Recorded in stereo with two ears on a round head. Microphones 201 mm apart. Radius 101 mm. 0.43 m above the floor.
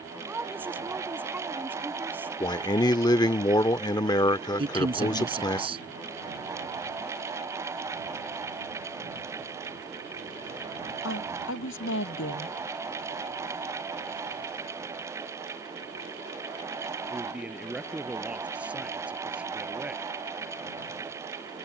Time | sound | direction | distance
0.3 | a woman speaking | 10° right (ahead or behind) | ?
2.4 | a man speaking | 20° left (ahead or behind) | ?
4.6 | a man speaking | 25° right (ahead or behind) | ?
11.0 | a woman speaking | 55° left (ahead or behind) | ?
17.1 | a man speaking | 5° right (ahead or behind) | ?